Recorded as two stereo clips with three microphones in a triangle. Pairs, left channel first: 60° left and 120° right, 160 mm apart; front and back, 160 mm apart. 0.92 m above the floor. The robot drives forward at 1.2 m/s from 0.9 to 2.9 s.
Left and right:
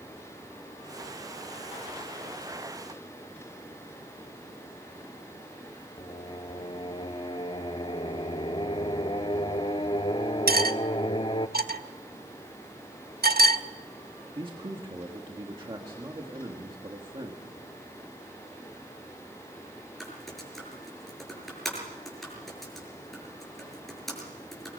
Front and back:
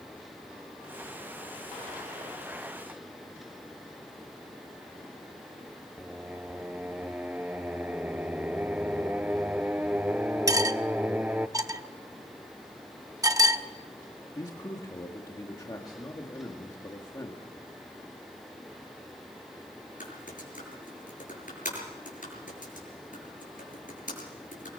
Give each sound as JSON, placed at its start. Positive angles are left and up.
{"t": 6.0, "sound": "singing", "azimuth_deg": 105, "distance_m": 0.5}
{"t": 10.5, "sound": "cutlery clinking", "azimuth_deg": -115, "distance_m": 0.8}
{"t": 14.3, "sound": "a man speaking", "azimuth_deg": -60, "distance_m": 1.6}
{"t": 20.0, "sound": "typing on a keyboard", "azimuth_deg": -30, "distance_m": 6.0}